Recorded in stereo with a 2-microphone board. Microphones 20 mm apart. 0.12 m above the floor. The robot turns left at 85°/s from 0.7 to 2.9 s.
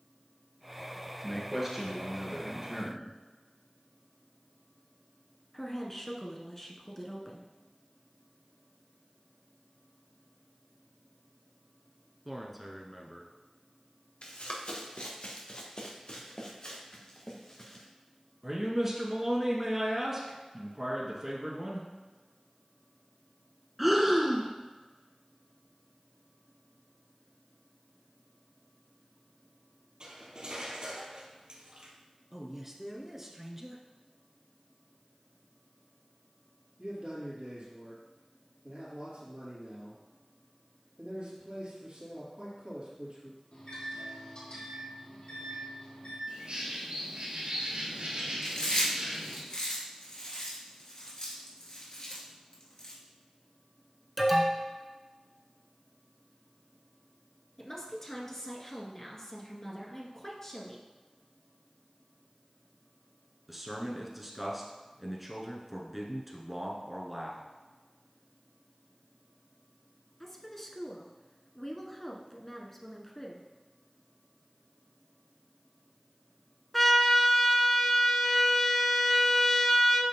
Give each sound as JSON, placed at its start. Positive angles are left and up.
{"t": 1.2, "sound": "a man speaking", "azimuth_deg": 10, "distance_m": 2.0}
{"t": 5.5, "sound": "a woman speaking", "side_deg": 15, "distance_m": 1.1}
{"t": 12.2, "sound": "a man speaking", "side_deg": 0, "distance_m": 1.1}
{"t": 14.2, "sound": "running footsteps", "side_deg": 75, "distance_m": 2.0}
{"t": 18.4, "sound": "a man speaking", "side_deg": -15, "distance_m": 1.4}
{"t": 23.8, "sound": "breathing", "side_deg": -10, "distance_m": 1.0}
{"t": 30.0, "sound": "cutlery clinking", "side_deg": -45, "distance_m": 1.6}
{"t": 32.3, "sound": "a man speaking", "side_deg": -15, "distance_m": 1.3}
{"t": 36.8, "sound": "a man speaking", "side_deg": -55, "distance_m": 3.5}
{"t": 43.5, "sound": "a microwave", "side_deg": 55, "distance_m": 3.5}
{"t": 46.3, "sound": "a bird", "side_deg": -60, "distance_m": 3.5}
{"t": 48.4, "sound": "chewing", "side_deg": 40, "distance_m": 2.5}
{"t": 54.2, "sound": "an alarm", "side_deg": 0, "distance_m": 1.5}
{"t": 57.6, "sound": "a woman speaking", "side_deg": 25, "distance_m": 1.6}
{"t": 63.5, "sound": "a man speaking", "side_deg": -5, "distance_m": 1.3}
{"t": 70.2, "sound": "a woman speaking", "side_deg": 15, "distance_m": 1.0}
{"t": 76.7, "sound": "a trumpet", "side_deg": 10, "distance_m": 0.5}